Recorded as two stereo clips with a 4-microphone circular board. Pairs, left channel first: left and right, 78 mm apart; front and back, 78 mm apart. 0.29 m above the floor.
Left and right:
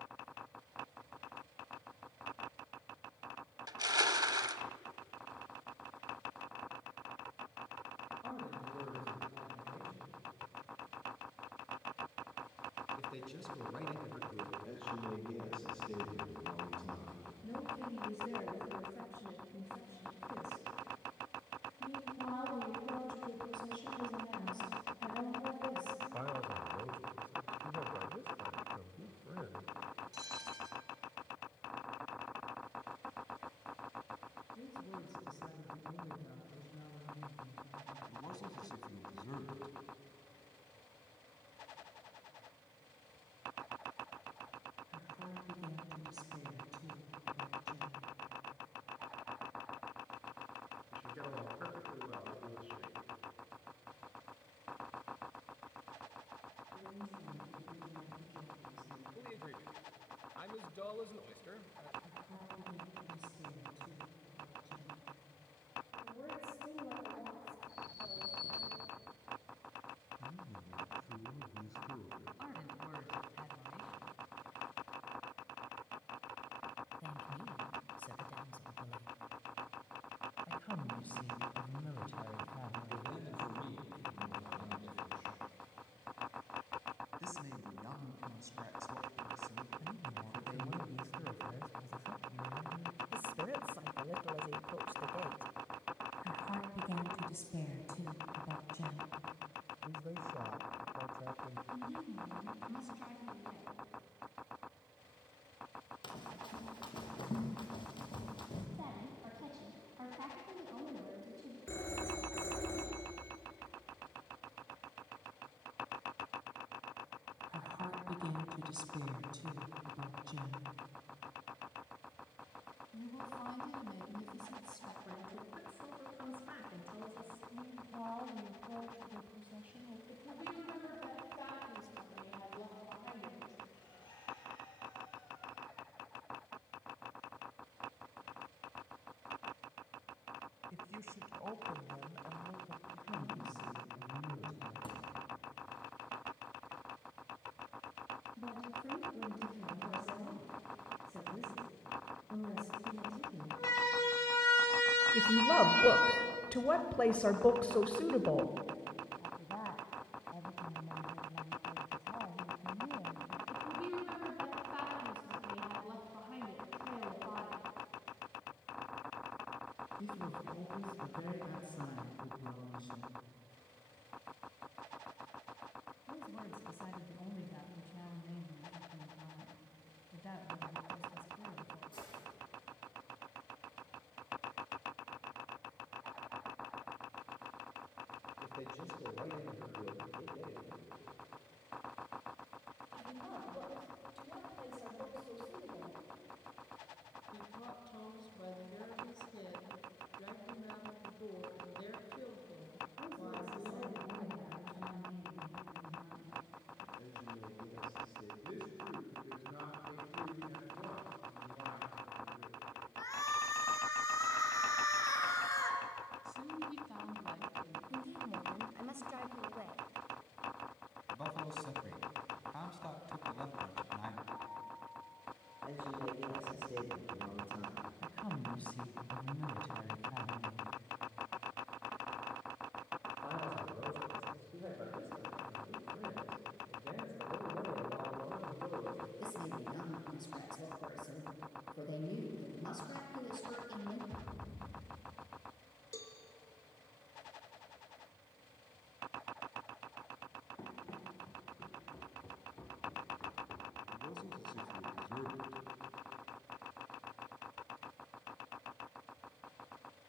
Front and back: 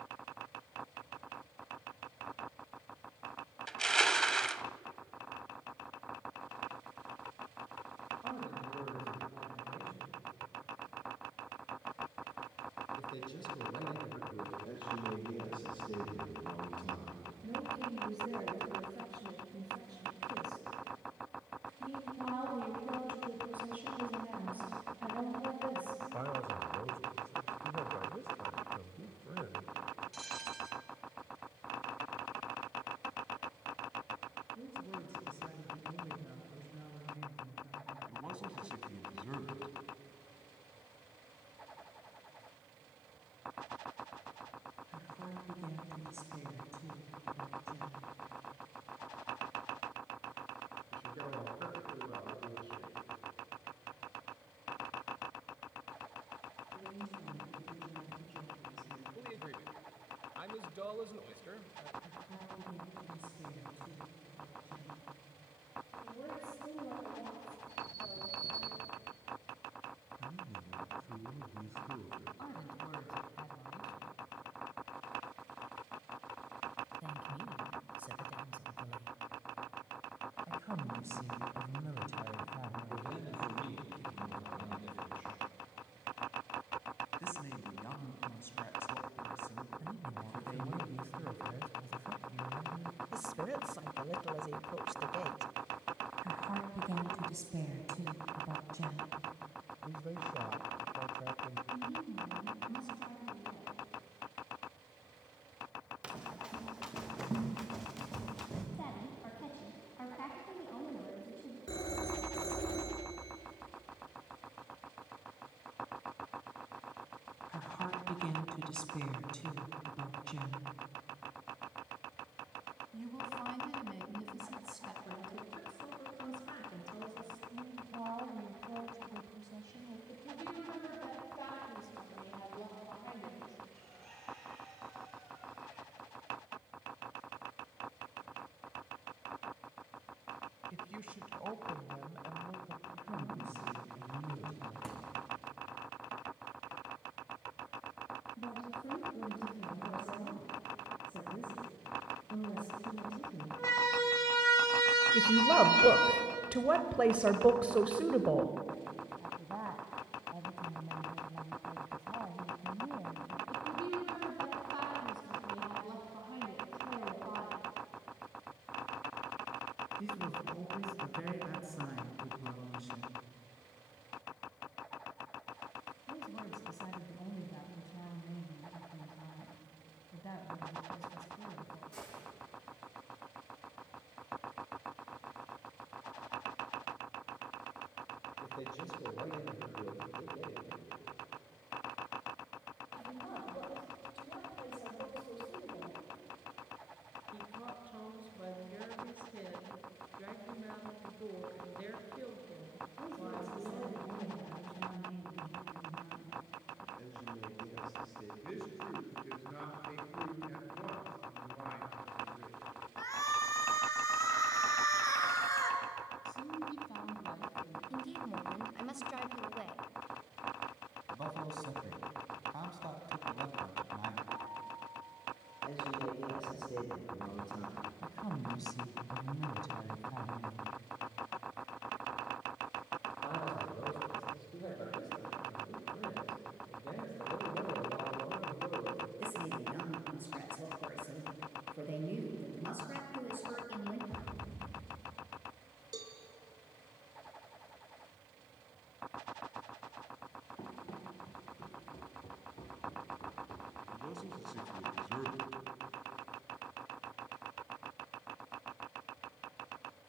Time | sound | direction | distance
3.7 | crushing | 80° right | 0.7 m
8.2 | a man speaking | 135° right | 9 m
13.0 | a man speaking | 5° left | 3.5 m
14.6 | a man speaking | 10° left | 8 m
17.4 | a woman speaking | 145° left | 5 m
21.8 | a woman speaking | 110° left | 6.5 m
26.1 | a man speaking | 145° right | 1.3 m
30.1 | a bell | 90° right | 2.5 m
34.5 | a woman speaking | 120° left | 5 m
38.1 | a man speaking | 105° left | 2.5 m
44.9 | a woman speaking | 125° right | 4.5 m
50.9 | a man speaking | 165° right | 4.5 m
56.7 | a woman speaking | 85° right | 7.5 m
59.1 | a man speaking | 135° left | 1.1 m
62.0 | a woman speaking | 115° right | 5.5 m
66.0 | a woman speaking | 35° left | 9 m
67.7 | an alarm | 135° left | 8.5 m
70.2 | a man speaking | 130° left | 2.5 m
72.4 | a man speaking | 15° right | 2 m
77.0 | a woman speaking | 135° left | 1.1 m
80.5 | a woman speaking | 150° left | 1.7 m
82.9 | a man speaking | 110° left | 8 m
87.2 | a woman speaking | 50° right | 2.5 m
89.8 | a man speaking | 130° left | 1.6 m
93.1 | a woman speaking | 100° right | 1.0 m
96.2 | a woman speaking | 140° left | 2 m
99.8 | a man speaking | 110° right | 1.1 m
101.7 | a woman speaking | 5° right | 3.5 m
106.0 | running footsteps | 105° left | 3.5 m
108.7 | a woman speaking | 60° right | 2.5 m
111.7 | a phone ringing | 30° left | 4 m
117.5 | a woman speaking | 80° right | 2.5 m
122.9 | a woman speaking | 95° left | 2.5 m
125.0 | a woman speaking | 25° right | 5 m
127.5 | a woman speaking | 160° right | 1.5 m
130.1 | a woman speaking | 45° left | 6 m
133.7 | a bird | 80° left | 6.5 m
140.7 | a woman speaking | 120° right | 1.3 m
142.9 | a woman speaking | 120° left | 7.5 m
144.8 | a thud | 85° left | 3 m
148.4 | a woman speaking | 5° right | 4.5 m
153.6 | a siren | 50° left | 6.5 m
155.1 | a woman speaking | 135° left | 1.4 m
159.2 | a woman speaking | 130° left | 1.5 m
163.5 | a woman speaking | 160° right | 3 m
170.0 | a man speaking | 90° left | 3.5 m
176.1 | a woman speaking | 30° left | 2 m
181.9 | a gunshot | 80° left | 10 m
188.4 | a man speaking | 35° left | 6 m
192.9 | a woman speaking | 5° right | 9.5 m
197.3 | a woman speaking | 110° left | 4 m
203.0 | a woman speaking | 85° right | 6.5 m
207.0 | a man speaking | 90° left | 5 m
208.4 | a man speaking | 85° right | 6.5 m
213.0 | a shout | 45° left | 4.5 m
216.2 | a woman speaking | 10° right | 2.5 m
217.9 | a woman speaking | 95° right | 1.3 m
221.1 | a man speaking | 175° left | 2 m
224.3 | a piano | 125° right | 5 m
225.6 | a man speaking | 30° right | 8.5 m
228.0 | a woman speaking | 20° left | 2.5 m
233.2 | a man speaking | 35° right | 8 m
239.2 | a woman speaking | 115° left | 5.5 m
244.1 | an explosion | 50° left | 1.7 m
245.9 | a cowbell | 140° left | 2 m
250.6 | running footsteps | 40° left | 4 m
253.9 | a man speaking | 90° left | 3.5 m